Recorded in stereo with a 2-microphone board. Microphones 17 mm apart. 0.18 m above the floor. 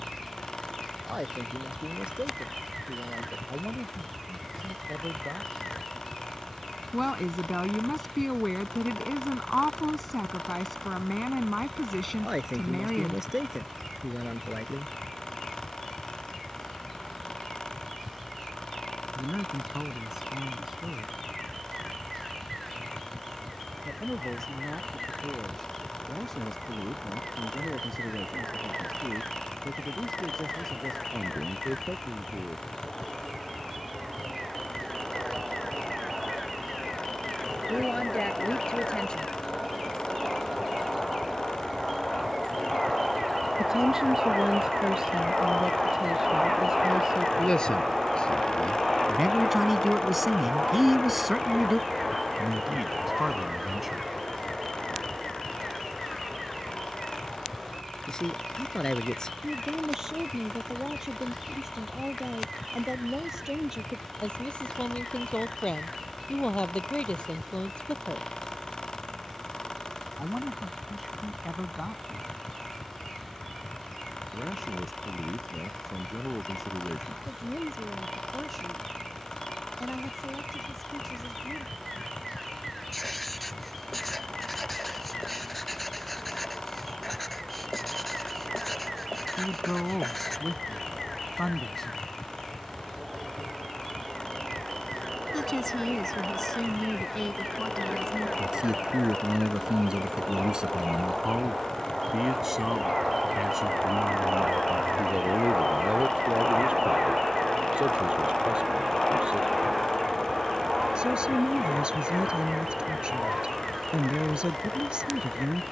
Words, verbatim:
I think he must be mistaken. He went on to, I wonder if he ever got to. Well, Isabel, you must be aware that it is an awful sacrifice for a man in my position I think to he marry must be mistaken. He went on politely. The American told an inspiring story. At intervals, he knocked at the doors. The arsonist believed that, in general considerations of what was true, they could deduce the existence of this ending through cooking food. Crew on deck, leap to attention. Attention to one's person and reputation is very sacred. Listen, Cynthia. Whenever Johnny Dewart was singing, he was certainly do... I mean, come on, it's hardly an adventure. You see, I thought I would get... Your dame assured me that the watch had been constant all day, and that no stranger could... As Missus Flemington's old friend, you will have the greatest influence with her. I wonder how Pishkin ever got here. Rationalists believe that, from general consideration... His limbs were in proportion, and I had selected his features as beautiful. He would grow old swiftly, thunderously. Such as he is, who has so near the age of forty years now. I'd see it through if all other things overtook the loose upon him. Oh, be it so. Fancy doing whatever. He had only the violet thread in his pocket, such as was customary for sisters. So Sir Malgrace was yet in with torchlight, and there was a goodly sight of young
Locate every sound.
1.1 s a man speaking: 60° right (ahead or behind); by 3.4 s 70° right (ahead or behind)
3.5 s a man speaking: 75° right (ahead or behind)
6.9 s a woman speaking: 5° left (ahead or behind)
12.2 s a man speaking: 25° right (ahead or behind)
19.1 s a man speaking: 20° right (ahead or behind)
23.9 s a man speaking: 25° left (ahead or behind)
26.1 s a man speaking: 15° left (ahead or behind)
31.1 s a man speaking: 5° right (ahead or behind)
37.5 s a woman speaking: 50° left (ahead or behind)
43.6 s a woman speaking: 30° right (ahead or behind)
47.4 s a man speaking: 55° left (ahead or behind)
49.1 s a man speaking: 10° right (ahead or behind)
52.4 s a man speaking: 10° right (ahead or behind)
58.1 s a man speaking: 40° left (ahead or behind)
59.4 s a woman speaking: 25° right (ahead or behind)
64.2 s a woman speaking: 75° left (ahead or behind)
70.2 s a man speaking: centre (ahead or behind)
74.3 s a man speaking: 10° right (ahead or behind)
77.2 s a woman speaking: 5° left (ahead or behind)
82.9 s writing: 10° left (ahead or behind)
89.4 s a man speaking: 20° left (ahead or behind)
95.3 s a woman speaking: 20° left (ahead or behind)
98.4 s a man speaking: 50° right (ahead or behind)
101.2 s a man speaking: 15° right (ahead or behind)
105.0 s a man speaking: 75° right (ahead or behind)
111.0 s a woman speaking: 60° right (ahead or behind)